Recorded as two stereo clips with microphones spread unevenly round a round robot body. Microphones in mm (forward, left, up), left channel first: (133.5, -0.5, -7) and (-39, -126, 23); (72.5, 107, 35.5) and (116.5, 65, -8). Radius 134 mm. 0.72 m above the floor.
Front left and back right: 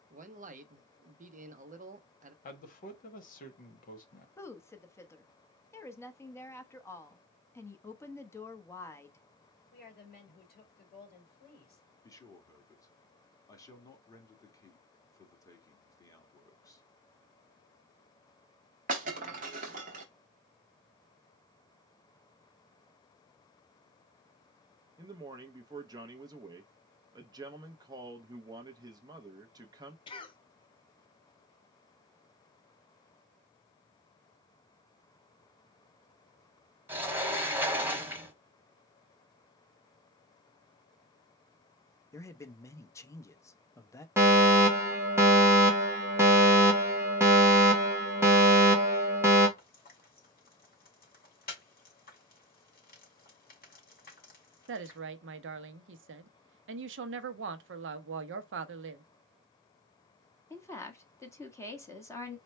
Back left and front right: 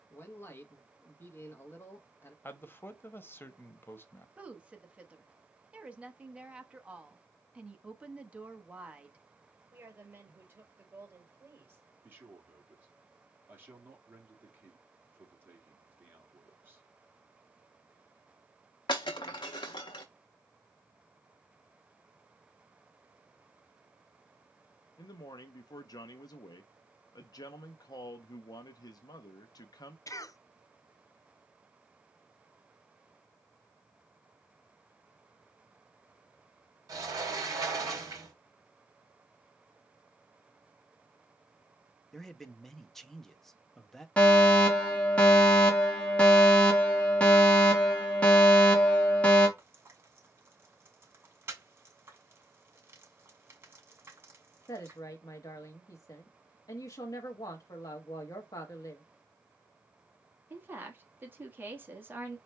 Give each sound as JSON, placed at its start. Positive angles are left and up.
{"t": 0.1, "sound": "a man speaking", "azimuth_deg": -125, "distance_m": 0.7}
{"t": 2.4, "sound": "a man speaking", "azimuth_deg": 50, "distance_m": 1.0}
{"t": 4.4, "sound": "a woman speaking", "azimuth_deg": -35, "distance_m": 0.8}
{"t": 9.7, "sound": "a woman speaking", "azimuth_deg": -5, "distance_m": 3.0}
{"t": 12.0, "sound": "a man speaking", "azimuth_deg": -30, "distance_m": 1.7}
{"t": 18.9, "sound": "breaking glass", "azimuth_deg": 150, "distance_m": 0.7}
{"t": 25.0, "sound": "a man speaking", "azimuth_deg": 155, "distance_m": 0.5}
{"t": 30.1, "sound": "a cough", "azimuth_deg": 70, "distance_m": 0.6}
{"t": 36.9, "sound": "a sliding door", "azimuth_deg": -60, "distance_m": 1.3}
{"t": 42.1, "sound": "a man speaking", "azimuth_deg": -20, "distance_m": 0.6}
{"t": 44.2, "sound": "a fire alarm", "azimuth_deg": -65, "distance_m": 1.4}
{"t": 49.6, "sound": "frying", "azimuth_deg": -10, "distance_m": 2.5}
{"t": 54.7, "sound": "a woman speaking", "azimuth_deg": -150, "distance_m": 0.6}
{"t": 60.5, "sound": "a woman speaking", "azimuth_deg": -35, "distance_m": 1.2}